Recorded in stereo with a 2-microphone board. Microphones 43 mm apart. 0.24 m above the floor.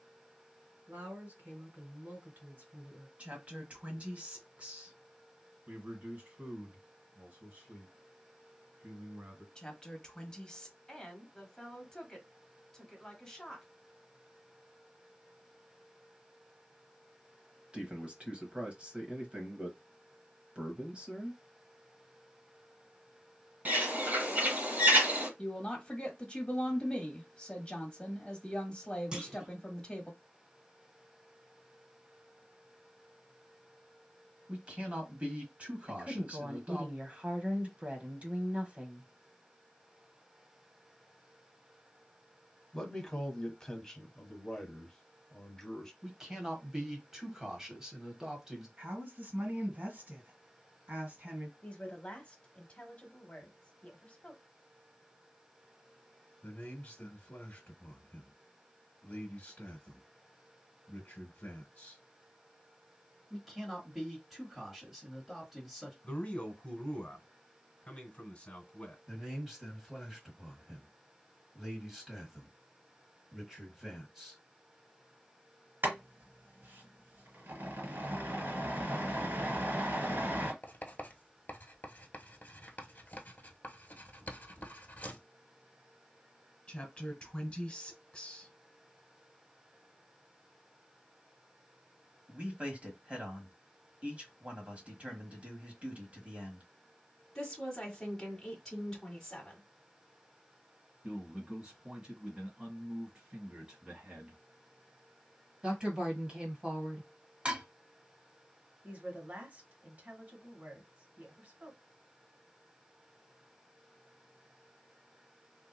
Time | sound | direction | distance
0.9 | a woman speaking | 50° right (ahead or behind) | 1.8 m
3.2 | a woman speaking | 35° right (ahead or behind) | 1.3 m
5.7 | a man speaking | 40° right (ahead or behind) | 2 m
9.6 | a woman speaking | 20° left (ahead or behind) | 1.0 m
10.9 | a woman speaking | 15° left (ahead or behind) | 1.3 m
17.7 | a man speaking | 25° right (ahead or behind) | 1.0 m
23.6 | a bird | 45° right (ahead or behind) | 1.9 m
25.4 | a woman speaking | 20° left (ahead or behind) | 1.6 m
29.1 | a clunk | 15° right (ahead or behind) | 0.9 m
34.5 | a man speaking | 30° right (ahead or behind) | 1.5 m
35.9 | a woman speaking | 30° right (ahead or behind) | 1.2 m
42.7 | a man speaking | 15° left (ahead or behind) | 1.2 m
46.0 | a man speaking | 10° right (ahead or behind) | 1.3 m
48.8 | a woman speaking | 45° right (ahead or behind) | 2 m
51.6 | a woman speaking | 30° left (ahead or behind) | 1.2 m
56.4 | a man speaking | 35° left (ahead or behind) | 1.1 m
63.3 | a man speaking | 5° right (ahead or behind) | 1.4 m
66.0 | a man speaking | 30° left (ahead or behind) | 1.5 m
69.1 | a man speaking | 10° right (ahead or behind) | 1.5 m
75.8 | boiling | 55° right (ahead or behind) | 1.8 m
80.6 | writing | 45° left (ahead or behind) | 1.0 m
86.7 | a woman speaking | 25° left (ahead or behind) | 1.8 m
92.3 | a man speaking | 35° right (ahead or behind) | 1.6 m
97.3 | a woman speaking | 10° left (ahead or behind) | 1.4 m
101.0 | a man speaking | 15° right (ahead or behind) | 1.4 m
105.6 | a woman speaking | 20° right (ahead or behind) | 1.6 m
107.5 | dishes clattering | 25° right (ahead or behind) | 0.8 m
108.8 | a woman speaking | 40° right (ahead or behind) | 1.7 m